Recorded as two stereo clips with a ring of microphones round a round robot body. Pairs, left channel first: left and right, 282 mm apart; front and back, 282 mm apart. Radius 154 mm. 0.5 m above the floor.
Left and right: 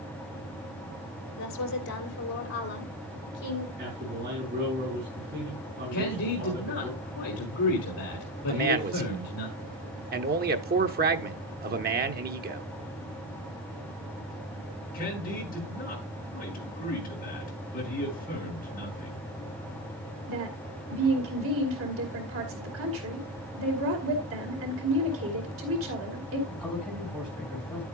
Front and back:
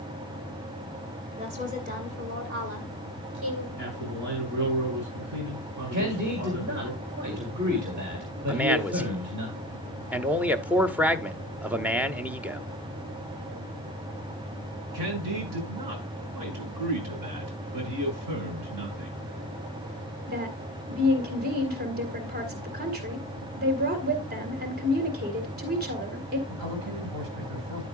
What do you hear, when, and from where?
1.4 s a woman speaking: 115° left, 2.5 m; by 3.7 s 145° left, 2.5 m
3.8 s a man speaking: 150° right, 5.5 m
5.9 s a man speaking: 130° left, 2 m
8.5 s a man speaking: 100° right, 0.9 m
14.9 s a man speaking: 155° left, 6.5 m
20.3 s a woman speaking: 130° right, 2.5 m
26.5 s a man speaking: straight behind, 4.5 m